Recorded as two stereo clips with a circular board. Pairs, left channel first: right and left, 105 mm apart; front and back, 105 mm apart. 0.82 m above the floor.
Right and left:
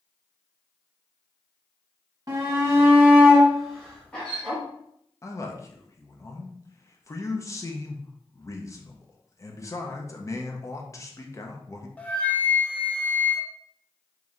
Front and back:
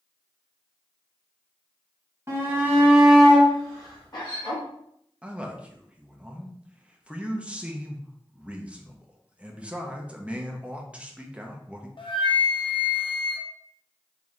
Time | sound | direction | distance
2.3 | a shout | 130° left | 1.2 m
5.2 | a man speaking | 110° right | 0.6 m
12.0 | a flute | 15° right | 0.5 m